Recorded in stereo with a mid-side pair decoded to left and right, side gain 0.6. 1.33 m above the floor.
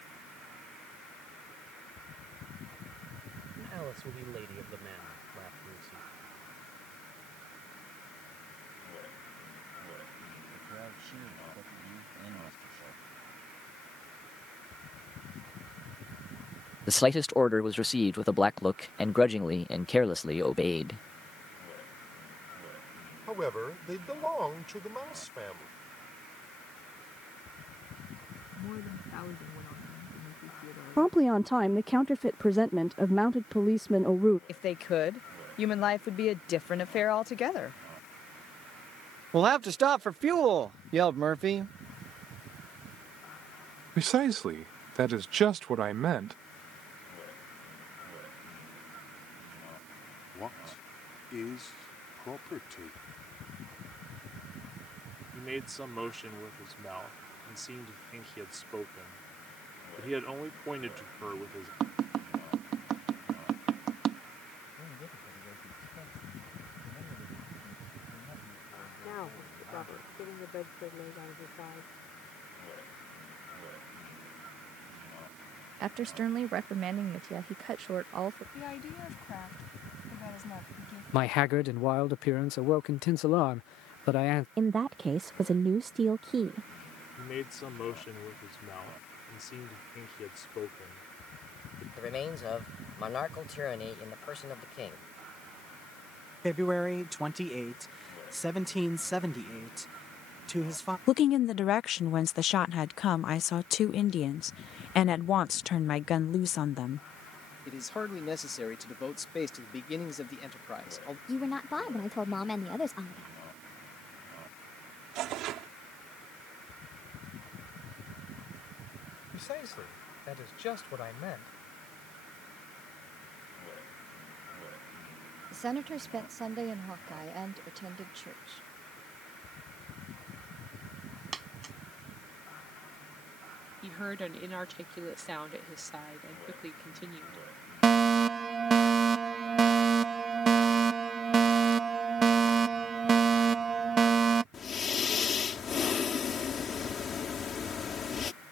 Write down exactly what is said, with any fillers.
And Alice will be lady of the manor, laughed Lucy. What? What? The crowd cheered on both youth and Mister Sharp. The slightest order was received with a black look, and grudgingly and carelessly obeyed. However, they belong to the mouse family. More than a thousand went on. Promptly on time, the counterfeit presentment of mounted policeman O'Rourke. If they could, human life would be a different affair altogether. We'll have to stop for fuel, yelled Murphy. Precisely. That is just what I meant. What is property? He made some motion with his mouth and seemed to think he had spoken, but he had only pointed to her with his... Now, Robert, getting the bedspread laid on his side. After sternly reprimanding Mitya, he cut short all for... The idea of craft, but that is not forgiven. My haggard and wild appearance awoke intense alarm, but I answered. In that case was a new steel key. He made some motion with his mouth and seemed to think he had spoken. The remains of monarchical tyranny in the person of the king. February twenty-eighth, seventeen seventy-eight, to his father. Looking in the direction whence the shot had come, I saw two Indians, and at once turned my gun loose on them. It is hardly necessary to devote space to the beginnings of the enterprise. I'll... You were not by when I told Mom and the others all about it. Precisely. That is just what I meant. The senator spent Sunday in Hawkeye and attended church. He heard an inarticulate sound at his side and quickly continued.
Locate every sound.
3.6 s a man speaking: 55° right
10.5 s a man speaking: 60° right
16.9 s a man speaking: 15° left
23.3 s a man speaking: 5° right
28.6 s a woman speaking: 65° left
31.0 s a woman speaking: 5° right
34.5 s a woman speaking: 50° left
39.3 s a man speaking: 45° right
44.0 s a man speaking: 50° right
50.3 s a man speaking: 30° left
55.3 s a man speaking: 15° right
61.8 s tapping: 50° right
64.8 s a man speaking: 45° left
69.0 s a woman speaking: 65° left
75.8 s a woman speaking: 55° right
78.5 s a woman speaking: 55° left
81.1 s a man speaking: 70° left
84.6 s a woman speaking: 30° right
87.2 s a man speaking: 50° left
92.0 s a man speaking: 40° left
96.4 s a man speaking: 5° right
101.1 s a woman speaking: 50° left
107.7 s a man speaking: 25° left
111.3 s a woman speaking: 15° left
115.2 s tearing paper: 65° right
119.3 s a man speaking: 70° left
125.5 s a woman speaking: 35° right
131.3 s a dropped coin: 30° right
133.8 s a woman speaking: 10° right
137.8 s a fire alarm: 35° right
144.5 s breathing: 35° left